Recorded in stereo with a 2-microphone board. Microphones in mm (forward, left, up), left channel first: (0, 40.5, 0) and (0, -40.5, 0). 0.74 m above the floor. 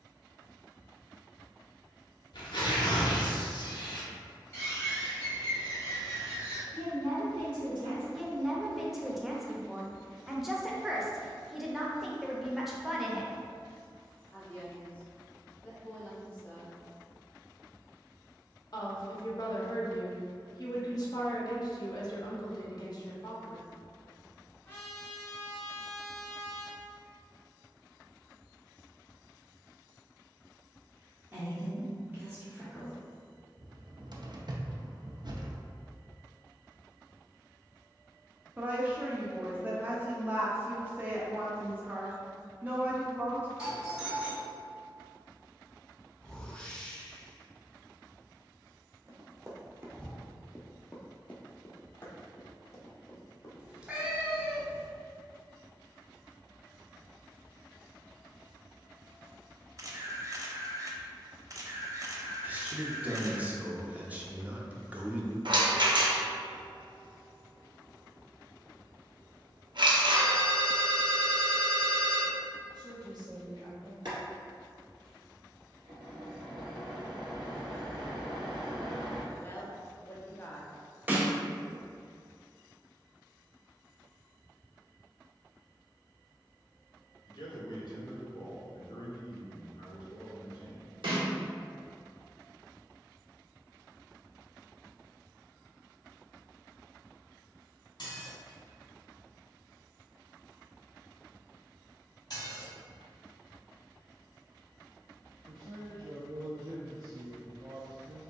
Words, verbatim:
He had never been to a dance. He had never been to a dance before, and just at first, he did not think there would be much fun in it. Adiós. Después la quizá. Of if your brother heard you, he would conspire against you as your uncle did against your father. Anything? Guess you freckled. But I assure you, boys, that as he laughs, he will say at once in his heart, "No, I did not." Should have done this so eventually, not goaded me. Served you slowly, uncle. Well, what have you got? Together we attended the ball, and during the evening I was well entertained. Percentage of relatives you, Protestant?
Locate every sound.
2.3 s tearing paper: 60° left (ahead or behind), 1.0 m
4.5 s a bird: 30° left (ahead or behind), 1.7 m
6.7 s a woman speaking: 75° right (ahead or behind), 2.0 m
8.1 s a woman speaking: centre (ahead or behind), 0.7 m
14.3 s a woman speaking: 20° left (ahead or behind), 1.5 m
18.7 s a woman speaking: 55° left (ahead or behind), 1.0 m
24.6 s a trumpet: 30° left (ahead or behind), 1.4 m
31.3 s a woman speaking: 20° right (ahead or behind), 1.2 m
33.6 s a cupboard door: 55° right (ahead or behind), 0.5 m
38.6 s a woman speaking: 20° right (ahead or behind), 0.6 m
43.6 s a doorbell: 5° right (ahead or behind), 1.5 m
46.2 s a whoosh: 10° left (ahead or behind), 0.6 m
49.1 s running footsteps: 40° right (ahead or behind), 1.3 m; by 53.5 s 40° left (ahead or behind), 2.5 m
53.6 s a cat meowing: 15° right (ahead or behind), 1.3 m
59.8 s a camera shutter: 45° right (ahead or behind), 0.6 m
62.4 s a man speaking: 15° right (ahead or behind), 0.6 m
65.5 s a rattle: 70° right (ahead or behind), 0.6 m
70.1 s a ringtone: 80° right, 1.4 m
72.7 s a woman speaking: 55° right (ahead or behind), 1.1 m
74.0 s boiling: 70° right (ahead or behind), 2.0 m
79.4 s a woman speaking: 25° left (ahead or behind), 0.9 m
81.1 s a snare drum: 20° right (ahead or behind), 0.8 m
87.3 s a man speaking: 65° left (ahead or behind), 1.8 m
91.0 s a snare drum: 85° right, 1.0 m
98.0 s dishes clattering: 60° left (ahead or behind), 1.7 m
102.3 s dishes clattering: 50° left (ahead or behind), 1.9 m
105.5 s a man speaking: 50° right (ahead or behind), 0.6 m